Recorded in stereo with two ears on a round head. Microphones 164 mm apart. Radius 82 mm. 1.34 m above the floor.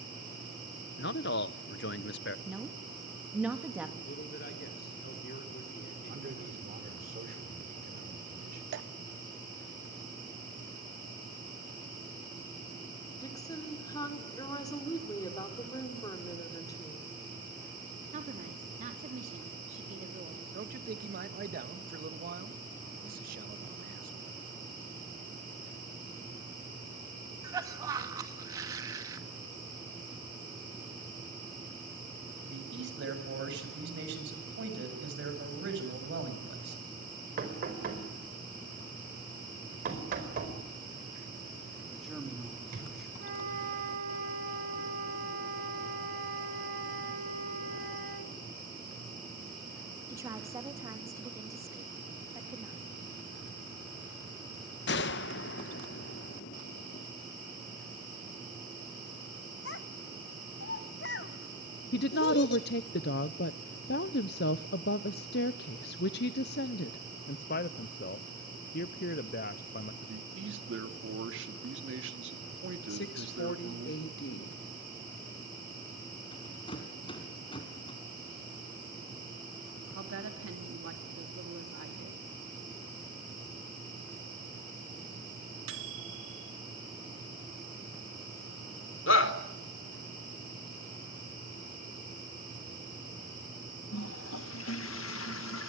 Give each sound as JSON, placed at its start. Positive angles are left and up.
{"t": 1.0, "sound": "a man speaking", "side_deg": 65, "distance_m": 0.9}
{"t": 2.5, "sound": "a woman speaking", "side_deg": -5, "distance_m": 2.0}
{"t": 4.0, "sound": "a man speaking", "side_deg": 55, "distance_m": 4.0}
{"t": 6.1, "sound": "a man speaking", "side_deg": -50, "distance_m": 5.0}
{"t": 8.7, "sound": "dripping", "side_deg": -70, "distance_m": 0.5}
{"t": 13.2, "sound": "a woman speaking", "side_deg": 20, "distance_m": 4.0}
{"t": 18.1, "sound": "a woman speaking", "side_deg": -40, "distance_m": 3.5}
{"t": 20.5, "sound": "a man speaking", "side_deg": -50, "distance_m": 1.4}
{"t": 27.4, "sound": "a cough", "side_deg": -20, "distance_m": 1.9}
{"t": 32.4, "sound": "a man speaking", "side_deg": -70, "distance_m": 7.0}
{"t": 37.4, "sound": "knocking", "side_deg": -45, "distance_m": 5.0}
{"t": 41.9, "sound": "a man speaking", "side_deg": 0, "distance_m": 3.0}
{"t": 43.2, "sound": "a flute", "side_deg": -50, "distance_m": 7.5}
{"t": 50.1, "sound": "a woman speaking", "side_deg": -15, "distance_m": 2.5}
{"t": 54.9, "sound": "a gunshot", "side_deg": 65, "distance_m": 0.8}
{"t": 59.6, "sound": "a child speaking", "side_deg": 60, "distance_m": 1.1}
{"t": 61.9, "sound": "a woman speaking", "side_deg": 60, "distance_m": 0.6}
{"t": 67.3, "sound": "a man speaking", "side_deg": 50, "distance_m": 0.6}
{"t": 70.0, "sound": "a man speaking", "side_deg": -75, "distance_m": 2.0}
{"t": 72.9, "sound": "a woman speaking", "side_deg": 65, "distance_m": 2.5}
{"t": 76.3, "sound": "a rattle", "side_deg": 30, "distance_m": 2.0}
{"t": 79.9, "sound": "a woman speaking", "side_deg": -85, "distance_m": 2.0}
{"t": 85.7, "sound": "a microwave", "side_deg": -75, "distance_m": 2.5}
{"t": 89.1, "sound": "a shout", "side_deg": 75, "distance_m": 4.0}
{"t": 93.9, "sound": "a toilet flushing", "side_deg": 85, "distance_m": 1.4}